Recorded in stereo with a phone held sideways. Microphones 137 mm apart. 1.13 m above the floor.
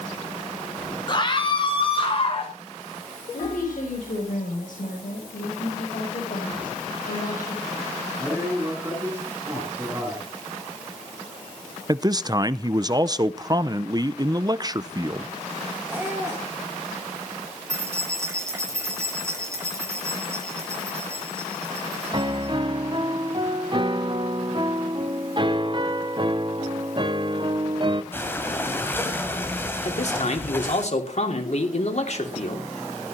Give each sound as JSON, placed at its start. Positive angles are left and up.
{"t": 1.1, "sound": "a scream", "side_deg": 35, "distance_m": 4.0}
{"t": 3.3, "sound": "a woman speaking", "side_deg": 75, "distance_m": 5.0}
{"t": 8.2, "sound": "a man speaking", "side_deg": -15, "distance_m": 10.0}
{"t": 11.9, "sound": "a man speaking", "side_deg": -30, "distance_m": 0.6}
{"t": 15.9, "sound": "a squeak", "side_deg": -15, "distance_m": 9.0}
{"t": 17.7, "sound": "keys jangling", "side_deg": -20, "distance_m": 5.0}
{"t": 22.1, "sound": "a piano", "side_deg": -35, "distance_m": 0.8}
{"t": 28.1, "sound": "breathing", "side_deg": 15, "distance_m": 2.5}
{"t": 29.9, "sound": "a man speaking", "side_deg": 55, "distance_m": 3.0}